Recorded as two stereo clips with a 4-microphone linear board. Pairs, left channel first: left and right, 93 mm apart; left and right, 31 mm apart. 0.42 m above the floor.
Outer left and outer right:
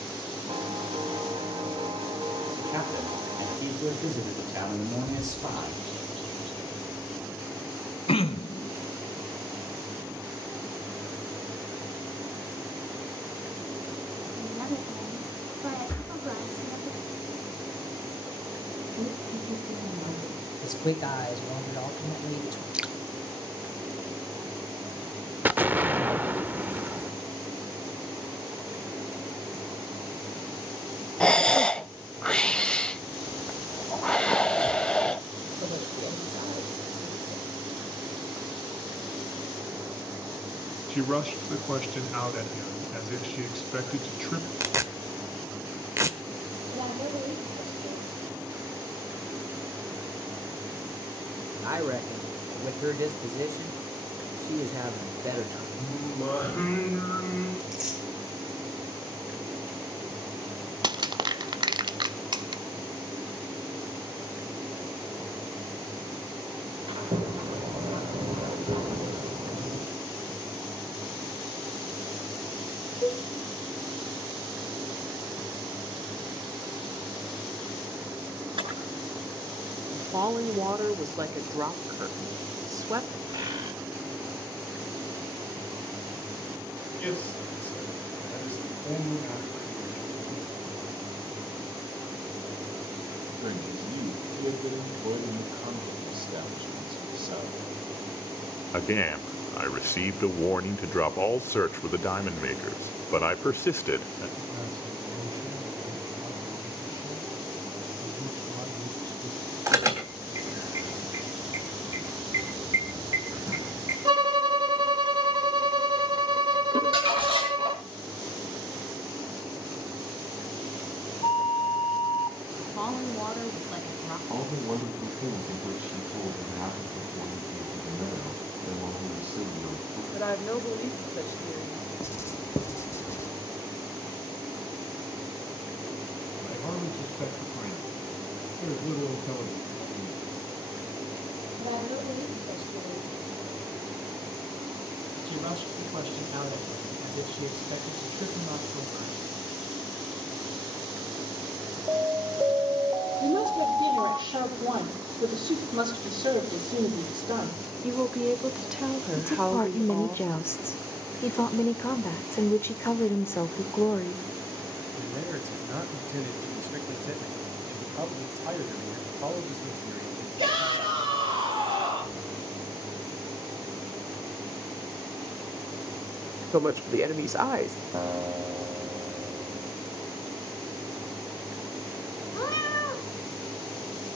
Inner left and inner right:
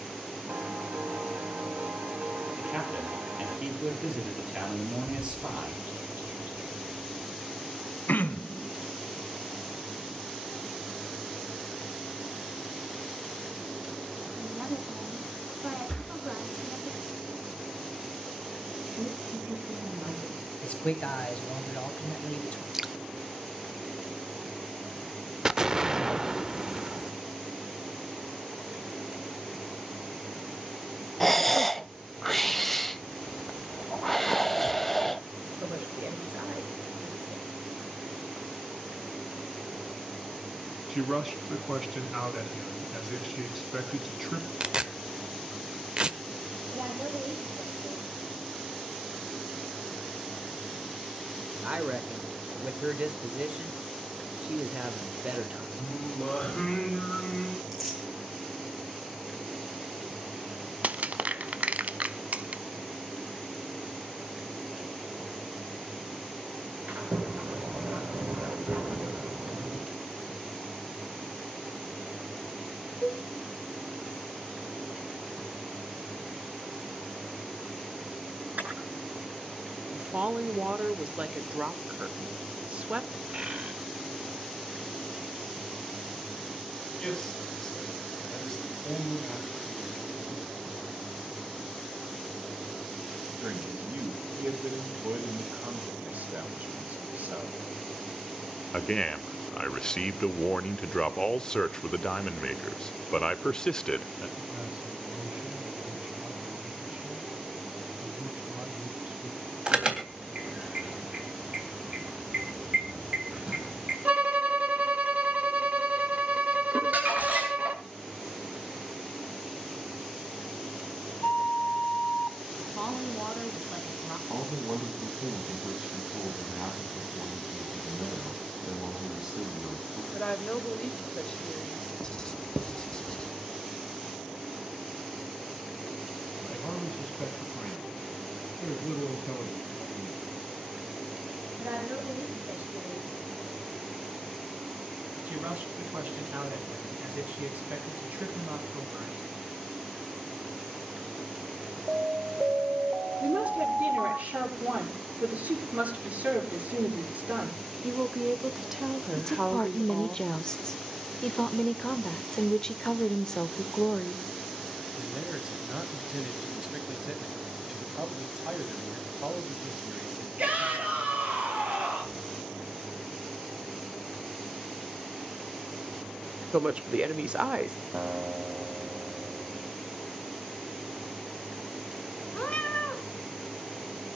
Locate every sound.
0.5 s a piano: 65° right (ahead or behind), 2.5 m
2.6 s a man speaking: 35° right (ahead or behind), 7.5 m
5.1 s a bird: 80° right, 8 m
8.1 s throat clearing: 80° left, 0.9 m
14.3 s a woman speaking: 30° right (ahead or behind), 4 m
15.9 s breathing: 30° left (ahead or behind), 0.6 m
18.9 s a woman speaking: 65° right (ahead or behind), 6 m
20.6 s a man speaking: 45° left (ahead or behind), 2.5 m
22.7 s dripping: 10° right (ahead or behind), 0.6 m
25.4 s an explosion: 20° right (ahead or behind), 0.7 m
31.2 s breathing: 10° left (ahead or behind), 0.7 m
35.6 s a woman speaking: 75° right (ahead or behind), 7.5 m
40.9 s a man speaking: centre (ahead or behind), 3.5 m
44.6 s tearing paper: 30° right (ahead or behind), 0.9 m
46.7 s a woman speaking: 70° right (ahead or behind), 9 m
51.6 s a man speaking: 35° right (ahead or behind), 1.2 m
55.8 s singing: 20° left (ahead or behind), 6 m
57.6 s tearing paper: 10° right (ahead or behind), 8 m
60.8 s crushing: 50° right (ahead or behind), 0.7 m
66.9 s a sliding door: 70° right (ahead or behind), 8 m
73.0 s a cowbell: 30° left (ahead or behind), 3 m
78.6 s a camera shutter: 60° right (ahead or behind), 9.5 m
79.9 s a woman speaking: 35° right (ahead or behind), 0.9 m
83.3 s a bird: 45° right (ahead or behind), 2.5 m
87.0 s a man speaking: 15° left (ahead or behind), 8.5 m
93.4 s a man speaking: 60° right (ahead or behind), 3 m
98.7 s a man speaking: 30° left (ahead or behind), 0.8 m
104.4 s a man speaking: 40° right (ahead or behind), 3 m
109.7 s an alarm: 35° right (ahead or behind), 3.5 m
114.0 s a violin: 50° right (ahead or behind), 0.6 m
116.7 s crumpling: 65° right (ahead or behind), 8 m
121.2 s a flute: 80° left, 0.9 m
122.6 s a woman speaking: 10° left (ahead or behind), 3.5 m
124.3 s a man speaking: 20° right (ahead or behind), 3.5 m
130.1 s a woman speaking: 30° left (ahead or behind), 1.5 m
132.0 s writing: 30° left (ahead or behind), 0.9 m
136.4 s a man speaking: 25° left (ahead or behind), 3 m
141.6 s a woman speaking: 80° right, 6.5 m
145.2 s a man speaking: 65° right (ahead or behind), 3.5 m
151.9 s an alarm: 20° right (ahead or behind), 1.4 m
153.2 s a woman speaking: 55° right (ahead or behind), 7 m
157.8 s a woman speaking: 5° right (ahead or behind), 1.3 m
159.2 s a woman speaking: 25° left (ahead or behind), 0.9 m
165.0 s a man speaking: 30° right (ahead or behind), 2 m
170.4 s a shout: 55° right (ahead or behind), 10 m
176.5 s a woman speaking: 30° right (ahead or behind), 0.8 m
177.9 s a guitar: 35° right (ahead or behind), 1.1 m
182.3 s a cat meowing: 45° left (ahead or behind), 2.5 m